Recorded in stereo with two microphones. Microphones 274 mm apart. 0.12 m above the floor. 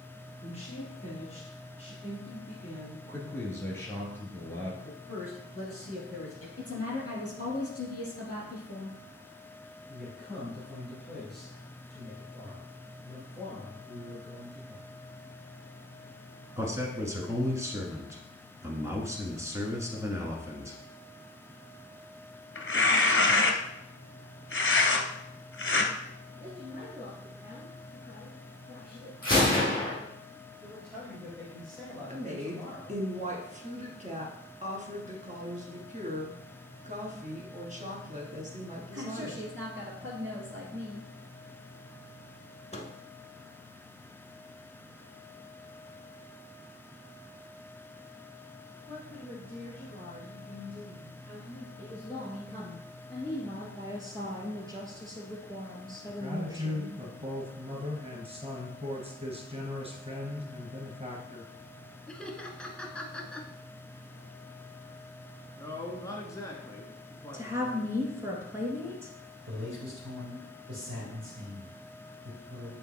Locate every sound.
0.4 s a woman speaking: 25° left (ahead or behind), 2.5 m
3.1 s a man speaking: 10° left (ahead or behind), 2.0 m
4.8 s a man speaking: 55° left (ahead or behind), 3 m
6.6 s a woman speaking: 60° left (ahead or behind), 4 m
9.9 s a man speaking: centre (ahead or behind), 2.5 m
16.6 s a man speaking: 10° right (ahead or behind), 1.3 m
22.6 s tearing paper: 55° left (ahead or behind), 0.9 m
26.4 s a woman speaking: 10° right (ahead or behind), 2 m
29.2 s a gunshot: 35° left (ahead or behind), 4 m
30.6 s a man speaking: 5° left (ahead or behind), 4 m
32.1 s a woman speaking: 30° right (ahead or behind), 1.3 m
38.9 s a woman speaking: 50° right (ahead or behind), 2.5 m
42.7 s a microwave: 25° left (ahead or behind), 1.0 m
48.9 s a woman speaking: 5° left (ahead or behind), 2.5 m
51.8 s a woman speaking: 5° left (ahead or behind), 2.0 m
53.8 s a woman speaking: 15° right (ahead or behind), 1.9 m
56.1 s a man speaking: 20° right (ahead or behind), 1.4 m
62.1 s laughter: 5° left (ahead or behind), 1.2 m
65.6 s a man speaking: 10° left (ahead or behind), 1.1 m
67.3 s a woman speaking: 10° right (ahead or behind), 1.5 m
69.5 s a man speaking: 50° right (ahead or behind), 3.5 m